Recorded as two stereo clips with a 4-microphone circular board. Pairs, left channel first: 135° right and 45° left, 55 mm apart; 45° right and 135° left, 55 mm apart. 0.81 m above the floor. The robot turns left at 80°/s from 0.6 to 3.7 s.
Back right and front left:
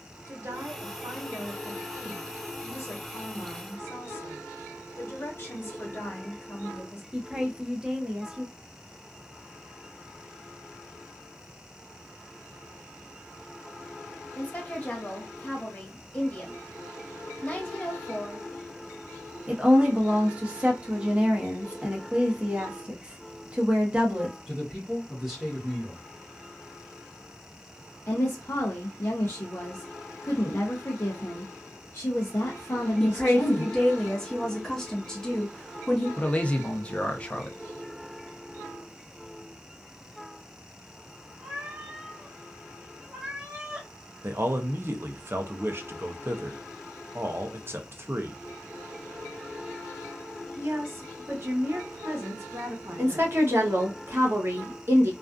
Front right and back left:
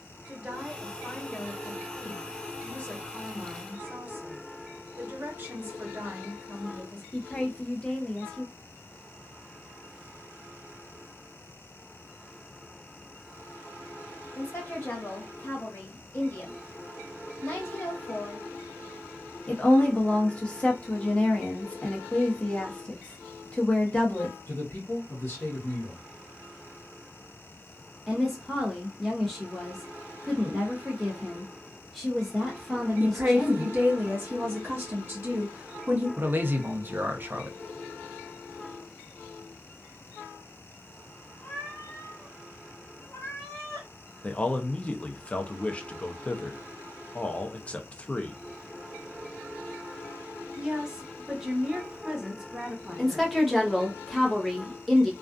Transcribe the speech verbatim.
To dye a fine yellow of pink, use a carmine and salsa. The directions for dyeing come with us. He prayed for you daily as he... Inspector General, Cavalry, India. nineteen oh four. It only belongs to septuagenarians and ecclesiastics to wear doublet. To the people of the state of New York. And Miss Polly, young as she was, couldn't never forgive him. She was that fond of Miss Jenny. He prayed for you daily as he was accustomed to do when he... What a lazy bones you are, Charlotte. They all immediately felt a wish to go thither, all except three. Yes, but your mere presence gratified. Inspector General, Cavalry, India.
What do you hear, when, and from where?
0.3 s a woman speaking: 70° left, 1.0 m; by 7.0 s 175° right, 1.0 m
7.1 s a woman speaking: 5° right, 0.6 m
14.3 s a woman speaking: 80° right, 1.4 m
19.5 s a woman speaking: straight ahead, 0.8 m
24.5 s a man speaking: 35° right, 1.0 m
28.1 s a woman speaking: 130° right, 0.6 m
33.0 s a woman speaking: 150° left, 1.3 m
36.2 s a man speaking: 170° left, 0.6 m
41.4 s a cat meowing: 25° right, 1.0 m
44.2 s a man speaking: 15° left, 0.5 m
50.5 s a woman speaking: 60° left, 0.9 m
53.0 s a woman speaking: 45° left, 0.9 m